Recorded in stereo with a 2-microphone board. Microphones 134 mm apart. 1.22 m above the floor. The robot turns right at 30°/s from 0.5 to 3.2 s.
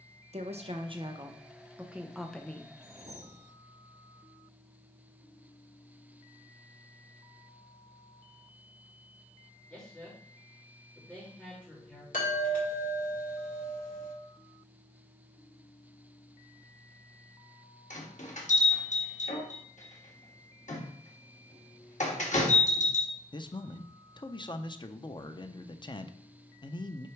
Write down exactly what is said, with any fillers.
There was John Jago looking up at me. This moment, Toby saw Mister Lord enter the tent, and he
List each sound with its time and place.
0.3 s a woman speaking: 50° right, 0.9 m; by 2.7 s 15° left, 0.9 m
2.8 s a whoosh: 60° right (ahead or behind), 1.7 m; by 3.5 s 50° right (ahead or behind), 1.7 m
9.7 s a man speaking: 5° left (ahead or behind), 2.5 m
12.1 s a chime: 75° left (ahead or behind), 2.5 m
17.9 s a bell: 65° left (ahead or behind), 1.4 m
23.3 s a man speaking: 35° left (ahead or behind), 0.6 m